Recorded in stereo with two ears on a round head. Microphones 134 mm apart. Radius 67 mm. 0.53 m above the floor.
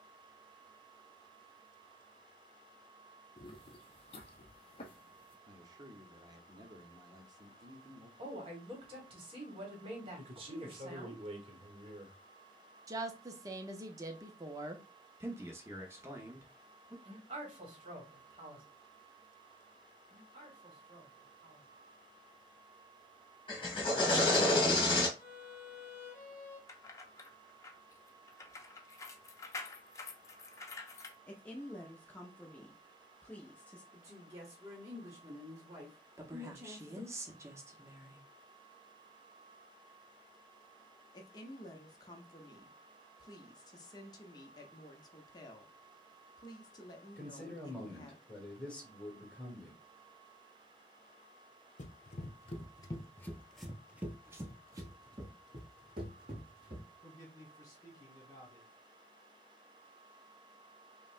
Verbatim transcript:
I assure you that I have never in my life seen anything like that. Oh, I looked up to see what had made that clear sound. You could see the feathery lake in her mirror. Just the same as he did before. Pentheus here exclaimed. An artful stroke of policy. An artful stroke of policy. If any letters come for me, please, to, to guess we're an Englishman and his wife. But perhaps she is, suggested Mary. If any letters come for me, please to send to me at Ward's Hotel. Please to let me Consider know. Consider a moment have... whether this would become you. Forgive me for speaking about it.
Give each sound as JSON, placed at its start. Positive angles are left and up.
{"t": 3.4, "sound": "footsteps", "side_deg": 35, "distance_m": 0.6}
{"t": 5.5, "sound": "a man speaking", "side_deg": -30, "distance_m": 0.9}
{"t": 8.2, "sound": "a woman speaking", "side_deg": -40, "distance_m": 1.8}
{"t": 10.2, "sound": "a man speaking", "side_deg": -45, "distance_m": 1.4}
{"t": 12.9, "sound": "a woman speaking", "side_deg": -25, "distance_m": 0.7}
{"t": 15.2, "sound": "a man speaking", "side_deg": -20, "distance_m": 0.8}
{"t": 17.1, "sound": "a man speaking", "side_deg": -40, "distance_m": 1.6}
{"t": 20.1, "sound": "a man speaking", "side_deg": -35, "distance_m": 2.0}
{"t": 23.5, "sound": "a drill", "side_deg": 35, "distance_m": 2.5}
{"t": 25.2, "sound": "a violin", "side_deg": 20, "distance_m": 1.9}
{"t": 26.7, "sound": "keys jangling", "side_deg": 20, "distance_m": 0.6}
{"t": 31.3, "sound": "a woman speaking", "side_deg": 10, "distance_m": 0.7}
{"t": 33.9, "sound": "a woman speaking", "side_deg": -20, "distance_m": 1.2}
{"t": 36.2, "sound": "a woman speaking", "side_deg": -20, "distance_m": 0.9}
{"t": 41.1, "sound": "a woman speaking", "side_deg": 30, "distance_m": 0.9}
{"t": 47.2, "sound": "a man speaking", "side_deg": 10, "distance_m": 1.7}
{"t": 51.8, "sound": "running footsteps", "side_deg": 60, "distance_m": 0.9}
{"t": 57.0, "sound": "a man speaking", "side_deg": 15, "distance_m": 1.4}